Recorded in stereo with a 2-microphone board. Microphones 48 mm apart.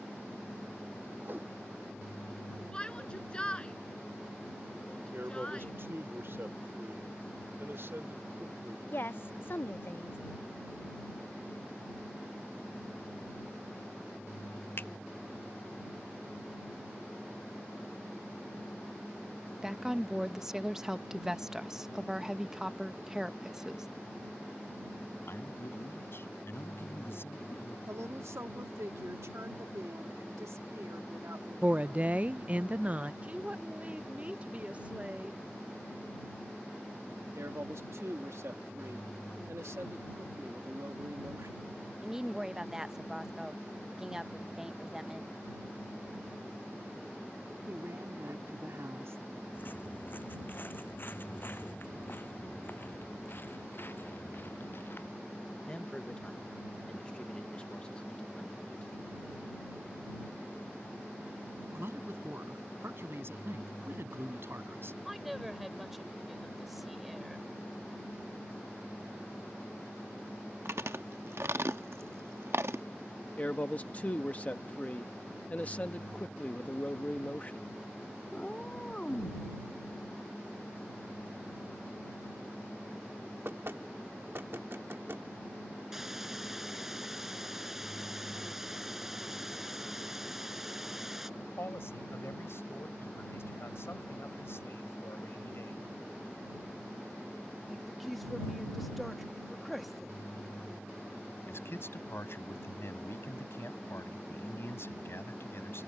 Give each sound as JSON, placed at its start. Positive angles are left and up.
{"t": 1.2, "sound": "a whoosh", "side_deg": -40}
{"t": 2.7, "sound": "a shout", "side_deg": 20}
{"t": 5.1, "sound": "a man speaking", "side_deg": -55}
{"t": 8.9, "sound": "a woman speaking", "side_deg": 45}
{"t": 14.8, "sound": "a finger snap", "side_deg": 50}
{"t": 19.6, "sound": "a woman speaking", "side_deg": -10}
{"t": 25.3, "sound": "a man speaking", "side_deg": 55}
{"t": 27.9, "sound": "a woman speaking", "side_deg": -80}
{"t": 31.6, "sound": "a woman speaking", "side_deg": -35}
{"t": 33.2, "sound": "a woman speaking", "side_deg": -30}
{"t": 37.4, "sound": "a man speaking", "side_deg": -75}
{"t": 42.0, "sound": "a woman speaking", "side_deg": -10}
{"t": 47.7, "sound": "a woman speaking", "side_deg": -65}
{"t": 49.5, "sound": "footsteps", "side_deg": 45}
{"t": 55.7, "sound": "a man speaking", "side_deg": 20}
{"t": 61.7, "sound": "a man speaking", "side_deg": -55}
{"t": 65.0, "sound": "a woman speaking", "side_deg": 0}
{"t": 70.7, "sound": "chewing", "side_deg": -65}
{"t": 73.4, "sound": "a man speaking", "side_deg": 30}
{"t": 78.3, "sound": "a cat meowing", "side_deg": 20}
{"t": 83.5, "sound": "knocking", "side_deg": -55}
{"t": 85.9, "sound": "a hiss", "side_deg": -10}
{"t": 91.4, "sound": "a man speaking", "side_deg": 60}
{"t": 97.7, "sound": "a woman speaking", "side_deg": 0}
{"t": 101.5, "sound": "a man speaking", "side_deg": 55}